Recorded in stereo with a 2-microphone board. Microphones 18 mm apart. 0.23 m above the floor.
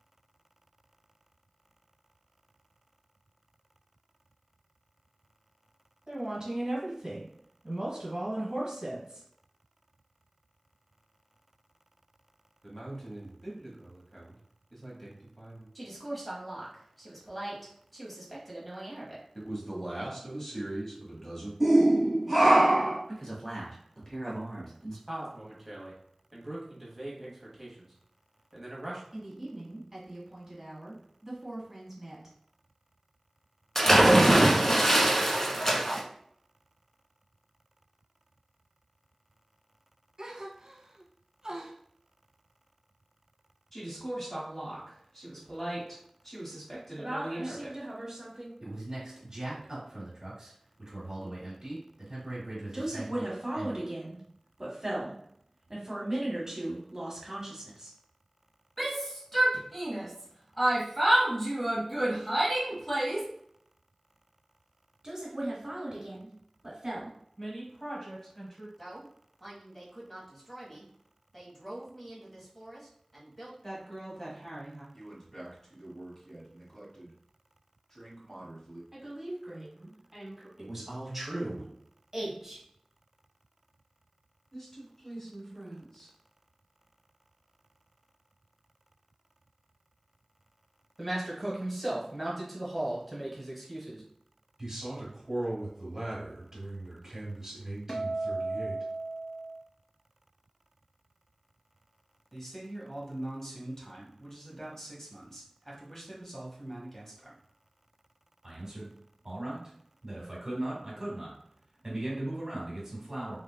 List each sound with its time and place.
6.1 s a woman speaking: 50° right (ahead or behind), 1.6 m
12.6 s a man speaking: 25° left (ahead or behind), 1.2 m
15.8 s a woman speaking: 5° left (ahead or behind), 1.1 m
19.4 s a man speaking: 25° left (ahead or behind), 1.1 m
21.6 s a shout: 10° right (ahead or behind), 1.3 m
23.1 s a man speaking: 30° left (ahead or behind), 1.5 m
25.1 s a man speaking: 10° right (ahead or behind), 1.2 m
29.1 s a woman speaking: 15° right (ahead or behind), 1.6 m
33.8 s a splash: 30° left (ahead or behind), 0.7 m
40.2 s a gasp: 45° right (ahead or behind), 0.6 m
43.7 s a woman speaking: 20° left (ahead or behind), 1.5 m
47.0 s a woman speaking: 35° right (ahead or behind), 1.1 m
48.6 s a man speaking: 30° right (ahead or behind), 1.5 m
52.7 s a woman speaking: 40° right (ahead or behind), 1.2 m
58.8 s a shout: 10° left (ahead or behind), 1.3 m
65.0 s a woman speaking: 40° right (ahead or behind), 1.7 m
67.4 s a woman speaking: 20° left (ahead or behind), 1.3 m
68.8 s a woman speaking: 15° left (ahead or behind), 1.2 m
73.6 s a woman speaking: 30° left (ahead or behind), 1.2 m
74.9 s a man speaking: 35° left (ahead or behind), 1.5 m
78.9 s a woman speaking: 30° right (ahead or behind), 1.8 m
80.6 s a man speaking: 10° right (ahead or behind), 1.6 m
82.1 s a woman speaking: 30° right (ahead or behind), 1.4 m
84.5 s a woman speaking: 30° left (ahead or behind), 1.9 m
91.0 s a man speaking: 5° right (ahead or behind), 1.1 m
94.6 s a man speaking: 30° right (ahead or behind), 1.6 m
97.9 s a guitar: 40° left (ahead or behind), 0.6 m
102.3 s a man speaking: 25° left (ahead or behind), 1.0 m
108.4 s a man speaking: 40° right (ahead or behind), 1.7 m